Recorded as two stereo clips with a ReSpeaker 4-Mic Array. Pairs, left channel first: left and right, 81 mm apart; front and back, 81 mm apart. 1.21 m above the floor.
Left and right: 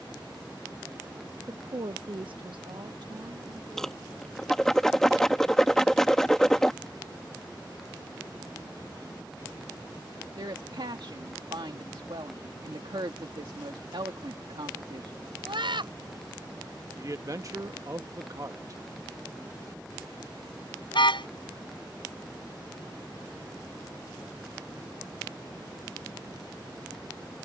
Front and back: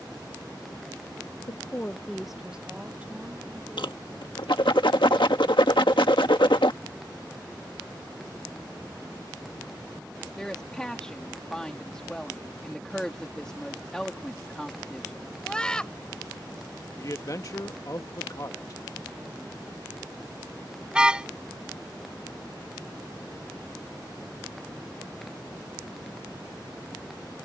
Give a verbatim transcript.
The poor beast was all torn to pieces. There is passion in fine and swelling in the curves of this most eloquent composition. The Adventure of the Cart.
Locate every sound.
1.5 s a woman speaking: 35° right; by 4.8 s 120° right
3.8 s a whoosh: 5° left
10.4 s a woman speaking: 80° right
15.4 s a scream: 80° right
17.0 s a man speaking: 45° right
20.9 s a car horn: 100° left